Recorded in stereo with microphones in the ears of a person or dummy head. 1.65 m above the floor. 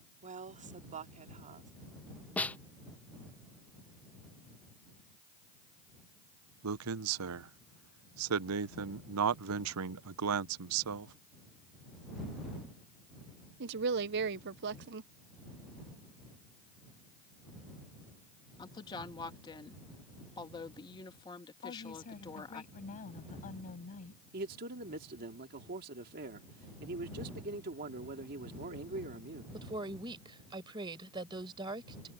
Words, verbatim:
"Well," said Blockhead Hans. "Look in, sir," said Nathan, not venturing a glance himself. It's really very perplexing. Uncle John walked in, although the uniformed official at the door... Great renown of the unknown knight. He had stood in the midst of them like a horse at a fair, and he was just beginning to wonder whether he was more angry or amused. But for a week I prayed that those dark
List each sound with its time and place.
0.2 s a woman speaking: 30° right (ahead or behind)
2.4 s a snare drum: 15° left (ahead or behind)
6.6 s a man speaking: 75° right (ahead or behind)
13.6 s a woman speaking: 65° right (ahead or behind)
18.6 s a woman speaking: 20° left (ahead or behind)
21.6 s a woman speaking: 50° left (ahead or behind)
24.3 s a man speaking: 55° right (ahead or behind)
29.5 s a woman speaking: 30° right (ahead or behind)